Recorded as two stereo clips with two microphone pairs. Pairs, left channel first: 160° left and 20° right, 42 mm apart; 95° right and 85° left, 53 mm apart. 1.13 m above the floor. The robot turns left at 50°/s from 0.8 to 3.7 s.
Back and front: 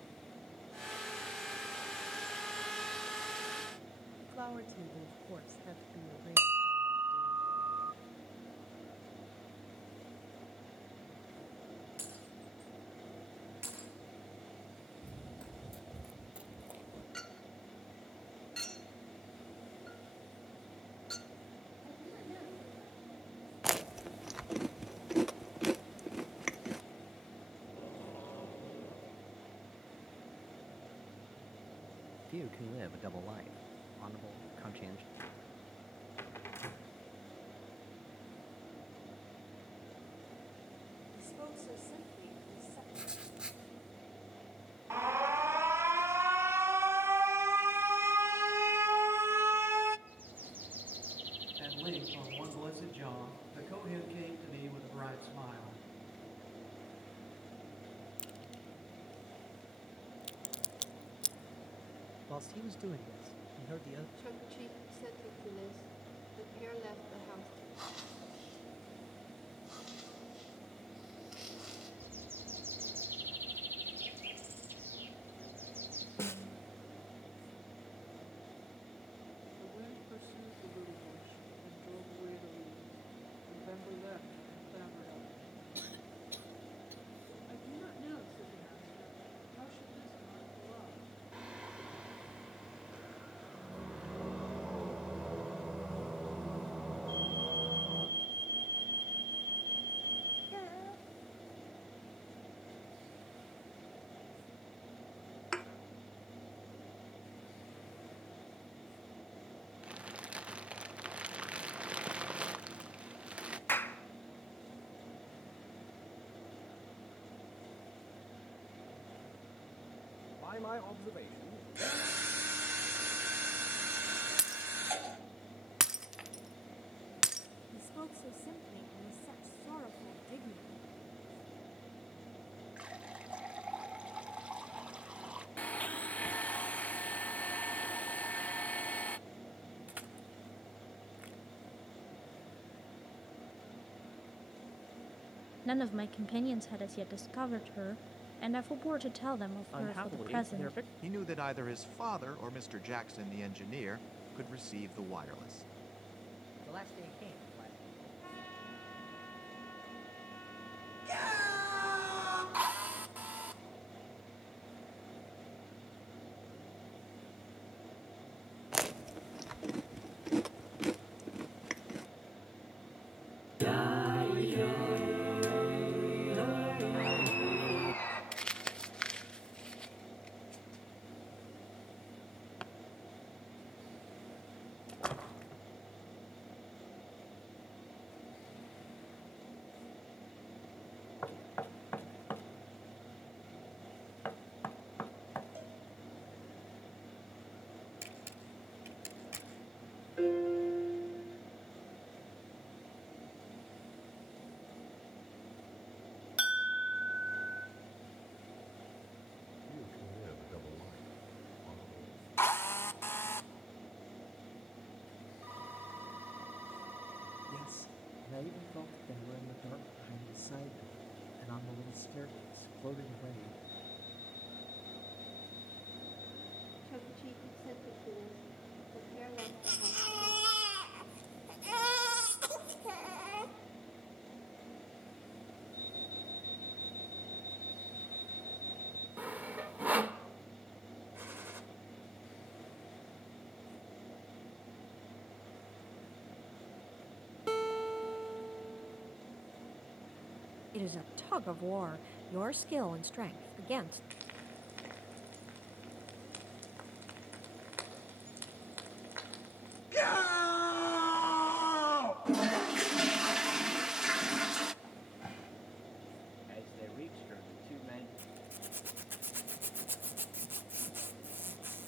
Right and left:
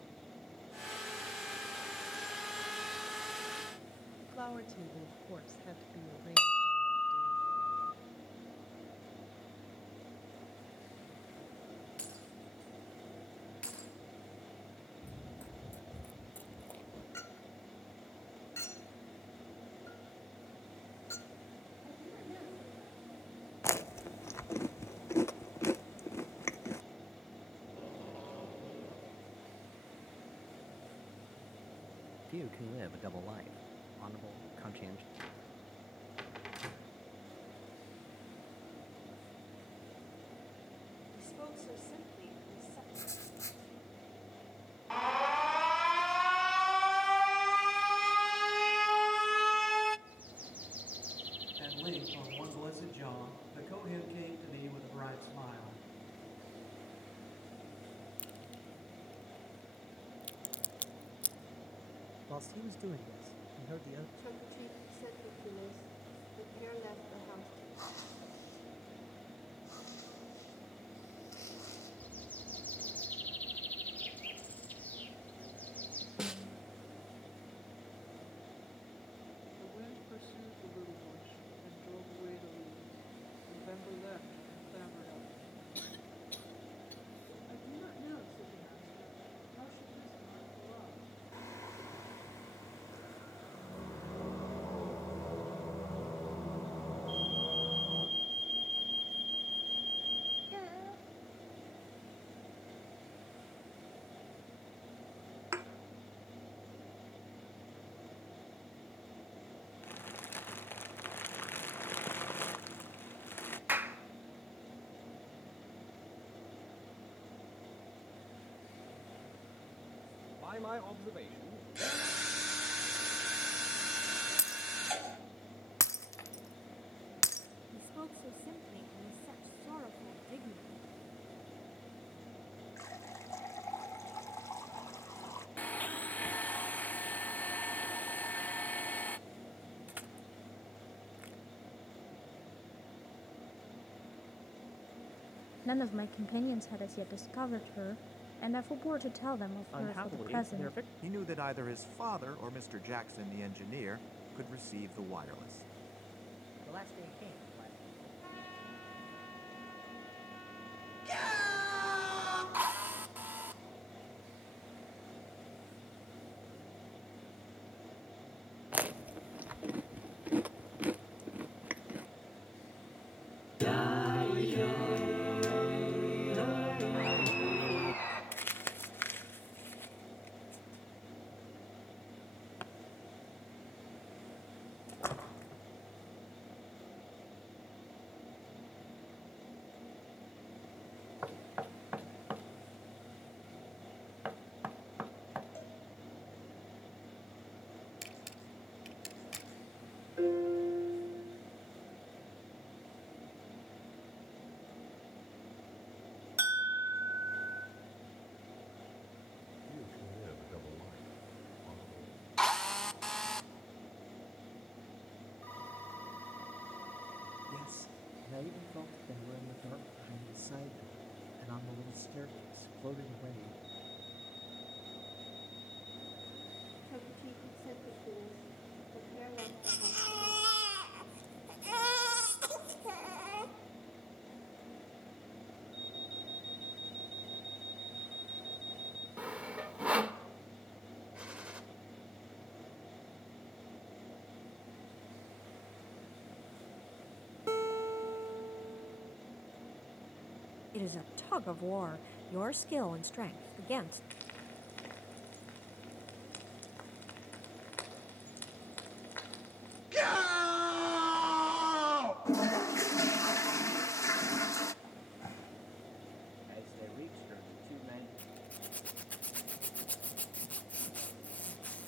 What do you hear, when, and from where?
4.2 s a woman speaking: 30° right, 1.1 m
6.4 s a bell: 30° right, 0.5 m
12.0 s breaking glass: 35° right, 8.5 m
15.0 s running footsteps: 145° right, 2 m; by 17.0 s 40° right, 1.9 m
17.1 s a clink: 120° right, 0.7 m
21.8 s a woman speaking: 10° left, 6 m
23.6 s chewing: 100° right, 0.7 m
27.6 s tape being pulled: 160° right, 5.5 m
32.3 s a man speaking: 30° left, 0.5 m
35.1 s a cupboard door: 160° left, 2 m
41.1 s a woman speaking: 25° right, 5 m
42.9 s writing: 90° right, 3 m
44.9 s an alarm: 15° right, 0.6 m
50.1 s a bird: 20° left, 2 m
51.6 s a man speaking: 60° right, 7 m
58.2 s a crack: 140° right, 0.8 m
62.3 s a man speaking: 50° left, 1.0 m
64.2 s a woman speaking: 120° right, 3.5 m
67.7 s breathing: 100° right, 7 m
72.0 s a bird: 45° right, 3 m
76.2 s a snare drum: 160° left, 1.3 m
79.6 s a woman speaking: 40° right, 2.5 m
85.8 s a cough: 50° right, 1.8 m
87.5 s a woman speaking: 115° right, 4 m
91.3 s singing: 85° right, 4.5 m
97.1 s an alarm: 175° left, 8 m
100.5 s a child speaking: 145° left, 1.6 m
105.5 s a thud: 85° left, 1.0 m
109.8 s crumpling: 70° right, 0.9 m
113.7 s a clap: 130° left, 1.9 m
120.4 s a man speaking: 150° left, 1.9 m
121.8 s a drill: straight ahead, 9 m
124.4 s breaking glass: 95° right, 1.0 m
127.7 s a woman speaking: 135° left, 2.0 m
132.8 s a running tap: 80° right, 1.3 m
135.6 s a blender: 150° right, 0.6 m
139.9 s crushing: 30° left, 1.4 m
145.7 s a woman speaking: 110° right, 0.6 m
149.7 s a woman speaking: 130° right, 0.6 m
151.0 s a man speaking: 50° left, 0.5 m
156.7 s a man speaking: 40° left, 1.4 m
158.2 s a trumpet: 145° right, 7 m
161.1 s a scream: 20° right, 7.5 m
162.5 s a drill: 30° left, 2.5 m
168.7 s chewing: 55° left, 0.7 m
173.6 s singing: 45° right, 0.8 m
176.9 s laughter: 145° right, 9.5 m
178.3 s crumpling: 130° right, 1.2 m
184.9 s a splash: 130° right, 2.5 m
191.2 s knocking: 135° left, 0.8 m
195.6 s a cowbell: 55° right, 6.5 m
198.0 s a camera shutter: 5° right, 5 m
200.2 s a piano: 60° left, 3.5 m
206.4 s a bell: 40° left, 1.7 m
209.7 s a man speaking: 155° right, 3 m
212.4 s a drill: straight behind, 1.2 m
215.4 s a phone ringing: 50° right, 6.5 m
217.5 s a man speaking: 130° left, 1.8 m
223.6 s an alarm: 10° right, 3 m
226.8 s a woman speaking: 135° right, 2.5 m
229.4 s a baby crying: 30° left, 2.5 m
235.7 s an alarm: 165° left, 2.5 m
239.2 s sawing: 20° left, 1.1 m
241.1 s a gunshot: 15° left, 2.5 m
247.5 s a guitar: 60° left, 0.9 m
250.7 s a woman speaking: 55° right, 0.7 m
254.1 s frying: 50° right, 4 m
259.9 s a scream: 155° left, 2 m
262.2 s a toilet flushing: 95° right, 0.9 m
264.8 s a cupboard door: 85° right, 5 m
266.5 s a man speaking: 100° left, 1.7 m
268.2 s a zipper: 45° right, 1.5 m